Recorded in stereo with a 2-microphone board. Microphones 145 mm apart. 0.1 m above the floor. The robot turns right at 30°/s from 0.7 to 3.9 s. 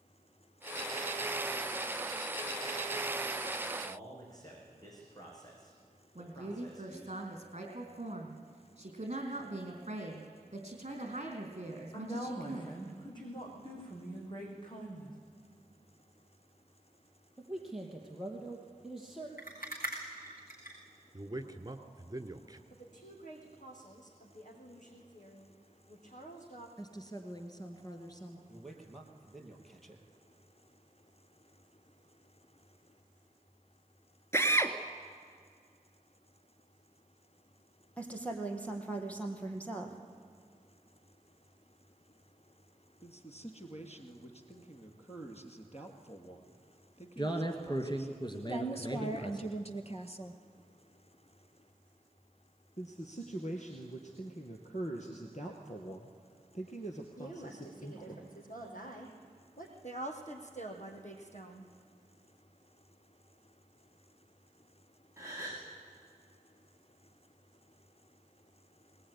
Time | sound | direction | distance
3.8 | a man speaking | 30° left (ahead or behind) | 6.5 m
6.2 | a woman speaking | 45° right (ahead or behind) | 4.5 m
11.9 | a woman speaking | 35° left (ahead or behind) | 6 m
17.4 | a man speaking | 5° right (ahead or behind) | 2.5 m
19.4 | a rattle | 80° left | 5.5 m
21.1 | a man speaking | 25° right (ahead or behind) | 1.4 m
22.7 | a woman speaking | 60° left (ahead or behind) | 5 m
26.8 | a woman speaking | 30° left (ahead or behind) | 1.8 m
28.5 | a man speaking | centre (ahead or behind) | 3 m
34.3 | a drill | 20° left (ahead or behind) | 1.6 m
38.0 | a woman speaking | 10° left (ahead or behind) | 3 m
43.0 | a man speaking | 50° left (ahead or behind) | 2.5 m
47.2 | a man speaking | 30° left (ahead or behind) | 1.6 m
48.5 | a woman speaking | 45° left (ahead or behind) | 1.6 m
52.8 | a man speaking | 55° left (ahead or behind) | 2 m
57.2 | a woman speaking | 70° left (ahead or behind) | 5 m
59.8 | a woman speaking | 55° left (ahead or behind) | 3.5 m
65.2 | a gasp | 20° right (ahead or behind) | 6 m